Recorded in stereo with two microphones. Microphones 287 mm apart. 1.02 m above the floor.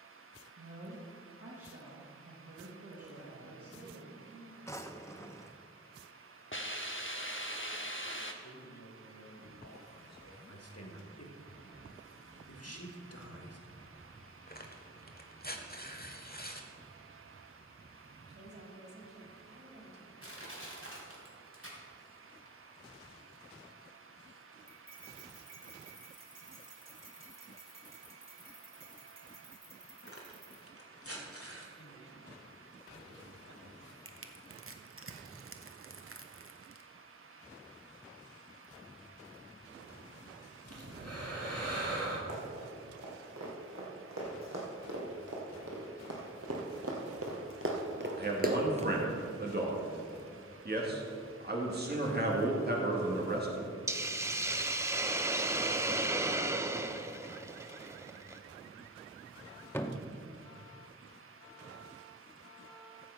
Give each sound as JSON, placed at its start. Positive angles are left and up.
{"t": 0.6, "sound": "a woman speaking", "side_deg": -55, "distance_m": 1.8}
{"t": 3.0, "sound": "a man speaking", "side_deg": -65, "distance_m": 3.5}
{"t": 4.7, "sound": "a drawer", "side_deg": 10, "distance_m": 0.7}
{"t": 6.5, "sound": "a hiss", "side_deg": 45, "distance_m": 1.0}
{"t": 8.4, "sound": "a man speaking", "side_deg": 70, "distance_m": 2.0}
{"t": 10.5, "sound": "a man speaking", "side_deg": 60, "distance_m": 1.7}
{"t": 14.5, "sound": "tearing paper", "side_deg": 35, "distance_m": 1.1}
{"t": 18.2, "sound": "a woman speaking", "side_deg": -40, "distance_m": 2.5}
{"t": 20.2, "sound": "crushing", "side_deg": 50, "distance_m": 2.5}
{"t": 24.7, "sound": "cutlery clinking", "side_deg": -75, "distance_m": 1.9}
{"t": 30.0, "sound": "tearing paper", "side_deg": 55, "distance_m": 1.8}
{"t": 31.8, "sound": "a man speaking", "side_deg": 80, "distance_m": 3.0}
{"t": 34.0, "sound": "crushing", "side_deg": -50, "distance_m": 0.9}
{"t": 40.6, "sound": "breathing", "side_deg": -60, "distance_m": 2.0}
{"t": 42.3, "sound": "running footsteps", "side_deg": -80, "distance_m": 4.5}
{"t": 48.2, "sound": "a man speaking", "side_deg": -35, "distance_m": 1.8}
{"t": 53.9, "sound": "a hiss", "side_deg": -10, "distance_m": 0.6}
{"t": 59.7, "sound": "a thud", "side_deg": 10, "distance_m": 0.7}